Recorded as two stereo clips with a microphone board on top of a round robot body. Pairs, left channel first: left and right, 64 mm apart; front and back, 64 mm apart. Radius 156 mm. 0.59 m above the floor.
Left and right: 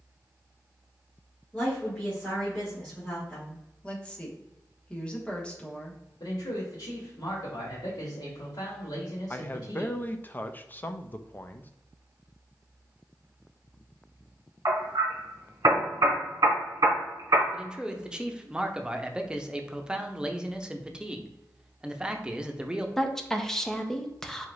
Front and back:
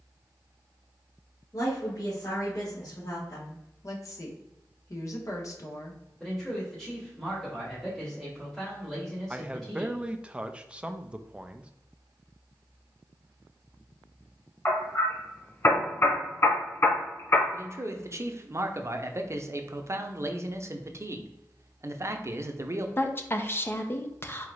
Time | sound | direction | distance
1.5 | a woman speaking | 15° left | 1.8 m
3.8 | a woman speaking | 20° left | 1.4 m
6.2 | a man speaking | 90° left | 2 m
9.3 | a man speaking | 120° left | 0.6 m
14.7 | hammering | 50° right | 1.9 m
17.5 | a man speaking | 165° right | 0.8 m
23.0 | a woman speaking | 10° left | 0.9 m